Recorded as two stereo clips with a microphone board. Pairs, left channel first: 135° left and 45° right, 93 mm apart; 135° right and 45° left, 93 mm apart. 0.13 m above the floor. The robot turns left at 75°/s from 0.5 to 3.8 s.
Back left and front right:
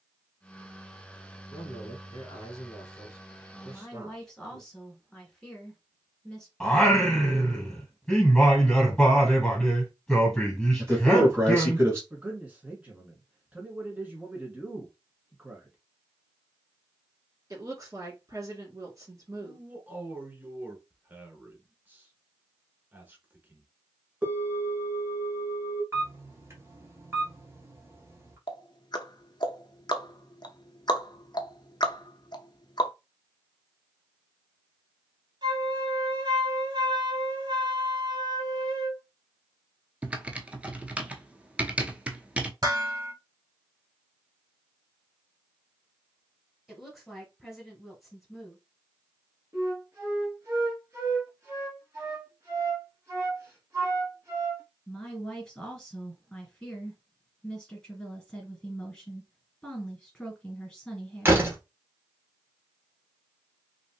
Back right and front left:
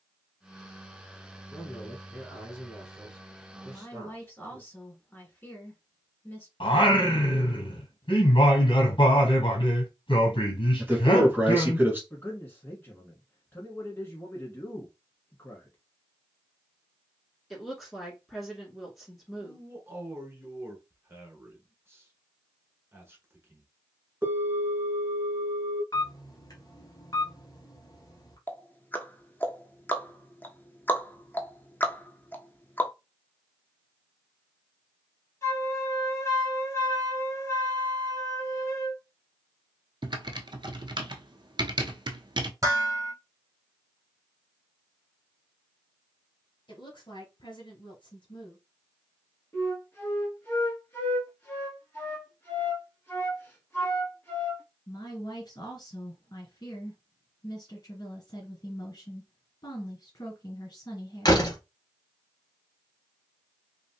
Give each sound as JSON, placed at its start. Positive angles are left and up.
{"t": 1.5, "sound": "a man speaking", "azimuth_deg": 175, "distance_m": 1.9}
{"t": 3.7, "sound": "a woman speaking", "azimuth_deg": -145, "distance_m": 1.5}
{"t": 6.6, "sound": "singing", "azimuth_deg": -140, "distance_m": 1.7}
{"t": 10.8, "sound": "a man speaking", "azimuth_deg": -5, "distance_m": 1.8}
{"t": 12.1, "sound": "a man speaking", "azimuth_deg": -100, "distance_m": 1.2}
{"t": 17.5, "sound": "a woman speaking", "azimuth_deg": -40, "distance_m": 1.9}
{"t": 19.4, "sound": "a man speaking", "azimuth_deg": 10, "distance_m": 1.3}
{"t": 24.2, "sound": "a bell", "azimuth_deg": 5, "distance_m": 1.6}
{"t": 25.9, "sound": "a camera shutter", "azimuth_deg": -95, "distance_m": 1.4}
{"t": 28.5, "sound": "ticking", "azimuth_deg": 160, "distance_m": 0.6}
{"t": 35.4, "sound": "a flute", "azimuth_deg": -75, "distance_m": 1.4}
{"t": 40.0, "sound": "typing on a keyboard", "azimuth_deg": 30, "distance_m": 0.6}
{"t": 42.6, "sound": "dishes clattering", "azimuth_deg": 0, "distance_m": 1.7}
{"t": 46.7, "sound": "a woman speaking", "azimuth_deg": -135, "distance_m": 1.8}
{"t": 49.5, "sound": "a flute", "azimuth_deg": -75, "distance_m": 1.8}
{"t": 54.9, "sound": "a woman speaking", "azimuth_deg": -145, "distance_m": 2.5}
{"t": 61.2, "sound": "a door slam", "azimuth_deg": -100, "distance_m": 1.5}